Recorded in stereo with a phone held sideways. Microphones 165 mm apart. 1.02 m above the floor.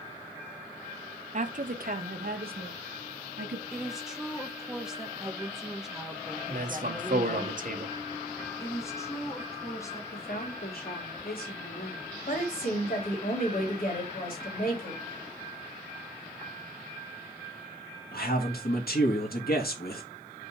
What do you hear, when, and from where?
1.3 s a woman speaking: 45° right (ahead or behind), 0.8 m; by 3.6 s 75° right (ahead or behind), 2 m
3.7 s a woman speaking: centre (ahead or behind), 1.3 m
6.5 s a man speaking: 55° right (ahead or behind), 1.3 m
8.6 s a woman speaking: 20° left (ahead or behind), 1.7 m
10.1 s a woman speaking: 65° left (ahead or behind), 3 m
12.3 s a woman speaking: 60° left (ahead or behind), 3 m
18.1 s a man speaking: 65° left (ahead or behind), 1.7 m